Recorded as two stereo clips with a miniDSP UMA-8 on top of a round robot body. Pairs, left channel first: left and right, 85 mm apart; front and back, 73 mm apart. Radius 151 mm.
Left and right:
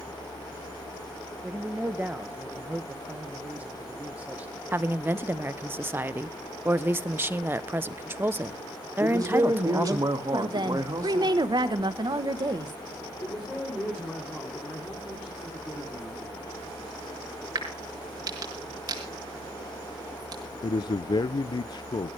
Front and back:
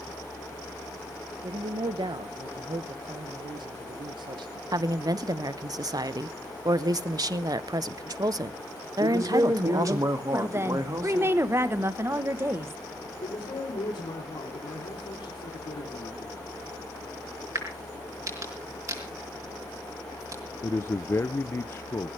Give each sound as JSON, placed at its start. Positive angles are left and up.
{"t": 1.4, "sound": "a man speaking", "azimuth_deg": -165, "distance_m": 0.7}
{"t": 4.7, "sound": "a woman speaking", "azimuth_deg": -155, "distance_m": 0.9}
{"t": 9.0, "sound": "a man speaking", "azimuth_deg": -135, "distance_m": 2.5}
{"t": 10.3, "sound": "a woman speaking", "azimuth_deg": -125, "distance_m": 1.3}
{"t": 13.2, "sound": "a man speaking", "azimuth_deg": 15, "distance_m": 3.5}
{"t": 17.6, "sound": "a crack", "azimuth_deg": -135, "distance_m": 5.0}
{"t": 20.6, "sound": "a man speaking", "azimuth_deg": 55, "distance_m": 0.5}